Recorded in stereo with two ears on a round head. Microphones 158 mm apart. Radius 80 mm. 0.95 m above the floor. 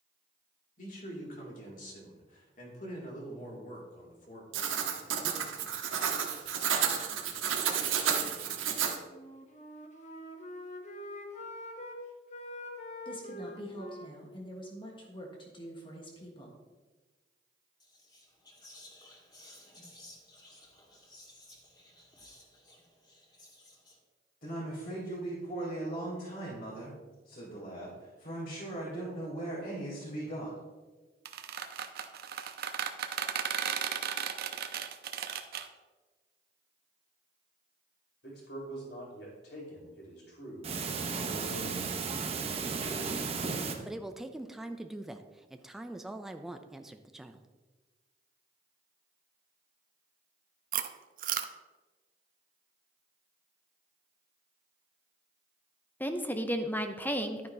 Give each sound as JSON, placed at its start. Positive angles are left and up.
{"t": 0.8, "sound": "a man speaking", "side_deg": 50, "distance_m": 2.5}
{"t": 4.5, "sound": "writing", "side_deg": -90, "distance_m": 1.3}
{"t": 9.1, "sound": "a flute", "side_deg": 40, "distance_m": 1.1}
{"t": 13.1, "sound": "a woman speaking", "side_deg": 30, "distance_m": 1.5}
{"t": 17.8, "sound": "whispering", "side_deg": 25, "distance_m": 2.0}
{"t": 24.4, "sound": "a man speaking", "side_deg": 60, "distance_m": 4.0}
{"t": 31.2, "sound": "a squeak", "side_deg": -60, "distance_m": 0.7}
{"t": 38.2, "sound": "a man speaking", "side_deg": 75, "distance_m": 5.0}
{"t": 40.6, "sound": "ticking", "side_deg": -35, "distance_m": 1.0}
{"t": 43.9, "sound": "a woman speaking", "side_deg": 0, "distance_m": 0.5}
{"t": 50.7, "sound": "chewing", "side_deg": -50, "distance_m": 0.6}
{"t": 56.0, "sound": "a woman speaking", "side_deg": 10, "distance_m": 0.7}